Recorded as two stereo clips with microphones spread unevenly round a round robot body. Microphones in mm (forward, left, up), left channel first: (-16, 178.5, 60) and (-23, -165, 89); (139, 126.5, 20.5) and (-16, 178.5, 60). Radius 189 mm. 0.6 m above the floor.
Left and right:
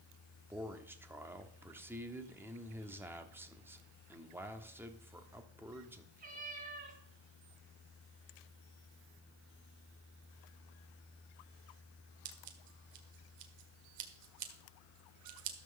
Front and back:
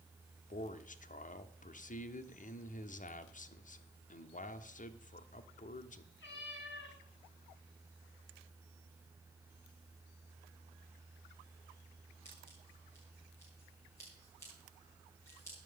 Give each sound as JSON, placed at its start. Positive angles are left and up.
{"t": 0.5, "sound": "a man speaking", "azimuth_deg": -5, "distance_m": 1.1}
{"t": 6.2, "sound": "a cat meowing", "azimuth_deg": -20, "distance_m": 4.0}
{"t": 12.2, "sound": "scissors", "azimuth_deg": -95, "distance_m": 1.8}